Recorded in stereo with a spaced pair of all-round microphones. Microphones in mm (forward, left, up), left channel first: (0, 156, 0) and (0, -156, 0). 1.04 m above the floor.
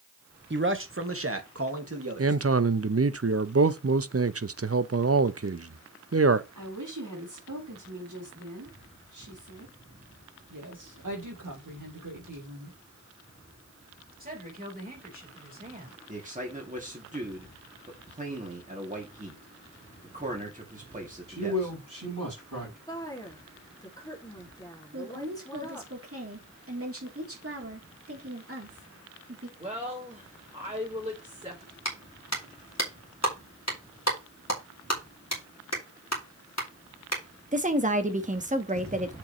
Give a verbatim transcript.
He rushed from the shack, calling to the others. Anton and Dmitri are both most anxious to help on all occasions. They are... I wish you hadn't spoken to me just then, she said. Yes, I do comprehend a great deal. Cedric held the handkerchief in his hand. The excitement was subdued, but plainly at a white heat. The coroner took his place at the desk. She will, she must cry. Fire! The curtain went down. The ones hold this bouquet and mention each flower, thinking of us. Well, I will accept. This anxiety became so great that it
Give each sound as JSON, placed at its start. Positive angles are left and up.
{"t": 0.5, "sound": "a man speaking", "side_deg": -35, "distance_m": 0.9}
{"t": 2.2, "sound": "a man speaking", "side_deg": -50, "distance_m": 0.6}
{"t": 6.5, "sound": "a woman speaking", "side_deg": -70, "distance_m": 4.5}
{"t": 10.5, "sound": "a woman speaking", "side_deg": -75, "distance_m": 3.0}
{"t": 14.2, "sound": "a woman speaking", "side_deg": -30, "distance_m": 4.5}
{"t": 16.1, "sound": "a man speaking", "side_deg": -25, "distance_m": 2.5}
{"t": 21.3, "sound": "a man speaking", "side_deg": -80, "distance_m": 4.5}
{"t": 22.9, "sound": "a woman speaking", "side_deg": 10, "distance_m": 2.5}
{"t": 24.9, "sound": "a woman speaking", "side_deg": -45, "distance_m": 3.0}
{"t": 29.6, "sound": "a woman speaking", "side_deg": -20, "distance_m": 3.5}
{"t": 31.9, "sound": "a clap", "side_deg": 55, "distance_m": 2.5}
{"t": 37.5, "sound": "a woman speaking", "side_deg": -25, "distance_m": 1.3}